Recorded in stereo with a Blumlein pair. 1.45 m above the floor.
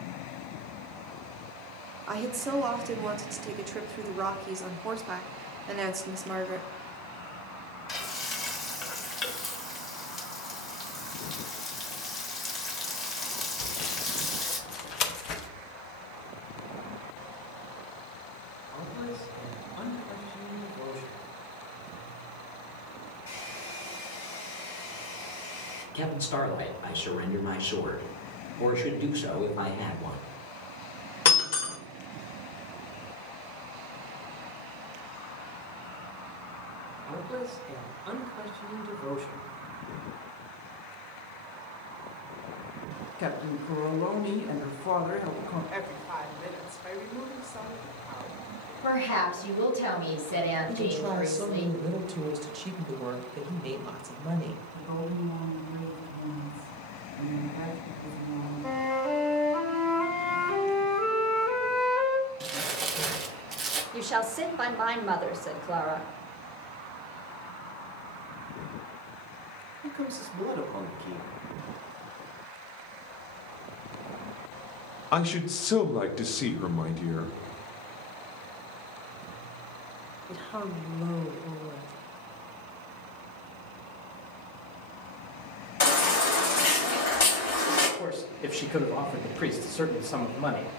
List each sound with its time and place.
2.1 s a woman speaking: 25° right, 0.6 m
7.9 s frying: 20° left, 1.2 m
13.6 s sawing: 35° left, 0.7 m
18.7 s a man speaking: 60° left, 1.1 m
23.3 s a hair dryer: 65° left, 2 m
25.9 s a man speaking: 60° left, 1.6 m
31.2 s breaking glass: 60° left, 1.7 m
37.1 s a man speaking: 20° right, 1.3 m
43.2 s a woman speaking: 50° left, 0.7 m
45.7 s a woman speaking: 10° left, 1.2 m
48.8 s a woman speaking: 70° left, 2.5 m
50.7 s a woman speaking: 30° right, 0.9 m
54.7 s a woman speaking: 60° left, 1.9 m
58.6 s a flute: 20° left, 0.9 m
62.4 s crumpling: 25° right, 0.7 m
63.9 s a woman speaking: 20° right, 0.8 m
69.8 s a man speaking: 60° right, 0.8 m
75.1 s a man speaking: 35° left, 0.7 m
80.3 s a woman speaking: straight ahead, 0.7 m
85.8 s a baby crying: 60° left, 1.8 m
88.0 s a man speaking: 30° left, 0.9 m